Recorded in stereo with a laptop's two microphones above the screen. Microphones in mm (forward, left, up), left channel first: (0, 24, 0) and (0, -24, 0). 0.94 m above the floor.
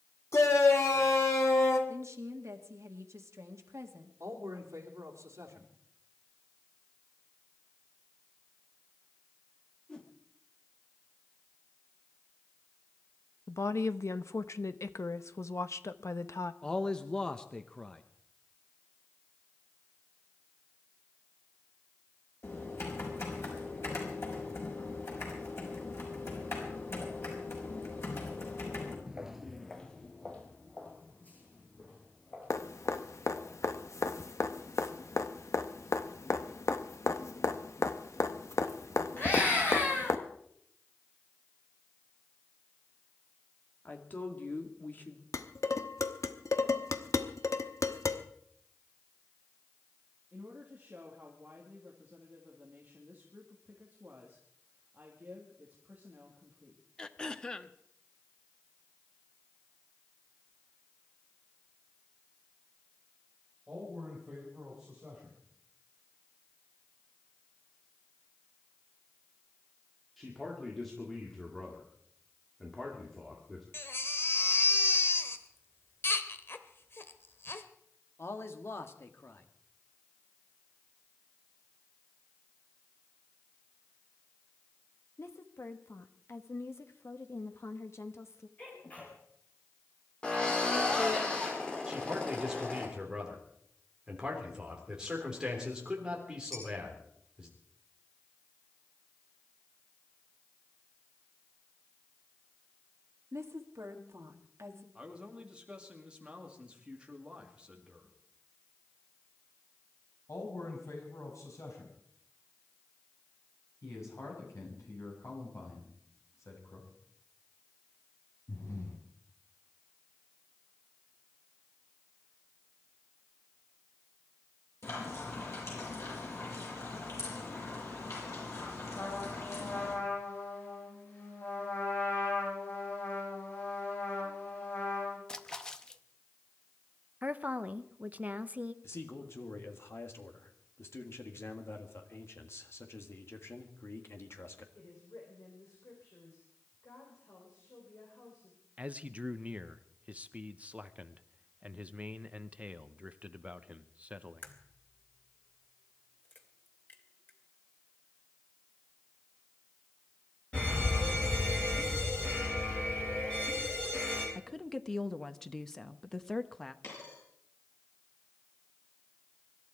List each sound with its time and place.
0.3 s a shout: 65° left (ahead or behind), 3 m; by 1.8 s 70° left (ahead or behind), 4.5 m
1.9 s a woman speaking: 70° right (ahead or behind), 1.9 m
4.2 s a man speaking: 75° right (ahead or behind), 3 m
9.9 s a whoosh: 15° left (ahead or behind), 1.6 m
13.5 s a woman speaking: 65° left (ahead or behind), 0.8 m
16.6 s a man speaking: 15° left (ahead or behind), 0.9 m
22.4 s typing on a keyboard: 60° left (ahead or behind), 6 m
29.1 s footsteps: 20° right (ahead or behind), 0.9 m; by 33.5 s 35° left (ahead or behind), 6 m
32.5 s dripping: 70° left (ahead or behind), 1.0 m
39.2 s a scream: 40° left (ahead or behind), 8 m
43.9 s a woman speaking: 35° left (ahead or behind), 1.7 m
45.3 s dishes clattering: 90° left, 1.0 m
50.3 s a woman speaking: 35° right (ahead or behind), 2.0 m
57.0 s throat clearing: 15° left (ahead or behind), 1.0 m
63.7 s a man speaking: 15° right (ahead or behind), 5 m
70.2 s a man speaking: centre (ahead or behind), 2 m
73.7 s a baby crying: 50° left (ahead or behind), 1.1 m
78.2 s a man speaking: 55° left (ahead or behind), 1.3 m
85.2 s a woman speaking: 60° left (ahead or behind), 1.2 m
88.6 s a sneeze: 30° left (ahead or behind), 4 m
90.2 s a drill: 20° left (ahead or behind), 3 m
91.9 s a man speaking: 15° right (ahead or behind), 3.5 m
96.5 s dishes clattering: centre (ahead or behind), 9 m
103.3 s a woman speaking: 65° right (ahead or behind), 2.0 m
105.0 s a man speaking: 20° right (ahead or behind), 2 m
110.3 s a man speaking: 80° left, 5 m
113.8 s a man speaking: 75° left (ahead or behind), 7.5 m
118.5 s breathing: 65° left (ahead or behind), 2.5 m
124.8 s frying: 65° left (ahead or behind), 9.5 m
128.9 s a trumpet: 60° left (ahead or behind), 8 m
135.3 s a splash: 15° left (ahead or behind), 0.7 m
137.2 s a woman speaking: 30° right (ahead or behind), 0.7 m
138.8 s a man speaking: 55° left (ahead or behind), 1.6 m
144.8 s a woman speaking: 70° left (ahead or behind), 3.5 m
148.8 s a man speaking: 25° right (ahead or behind), 0.7 m
154.4 s a crack: 40° left (ahead or behind), 3 m
160.5 s a fire alarm: 20° left (ahead or behind), 9.5 m
164.3 s a woman speaking: 10° left (ahead or behind), 0.9 m
166.8 s a dropped coin: 60° left (ahead or behind), 8.5 m